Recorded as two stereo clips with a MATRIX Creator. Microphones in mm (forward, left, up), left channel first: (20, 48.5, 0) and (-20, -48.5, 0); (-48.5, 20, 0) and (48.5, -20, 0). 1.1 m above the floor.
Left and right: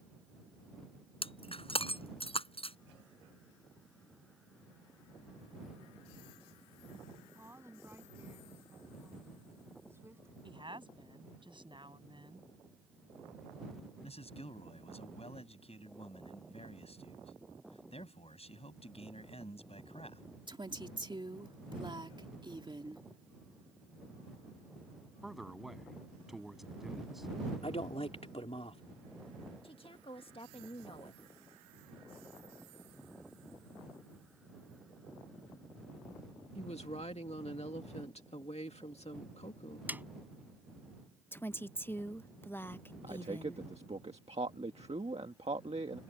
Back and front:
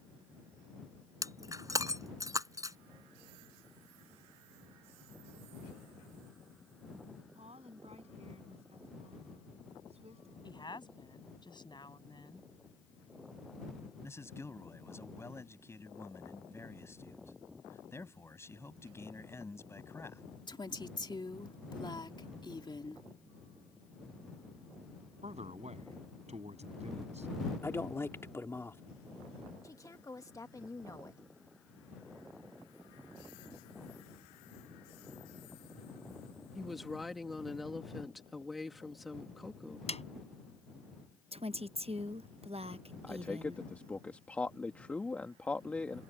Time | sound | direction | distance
1.2 | breaking glass | 35° left | ?
7.3 | a woman speaking | 45° right | ?
10.4 | a woman speaking | 155° right | ?
14.0 | a man speaking | 90° left | ?
20.5 | a woman speaking | 155° right | ?
25.2 | a man speaking | 25° right | ?
27.6 | a man speaking | 90° left | ?
29.6 | a woman speaking | 100° left | ?
36.5 | a woman speaking | 65° left | ?
39.9 | a snare drum | 175° left | ?
41.3 | a woman speaking | straight ahead | ?
43.0 | a man speaking | 125° right | ?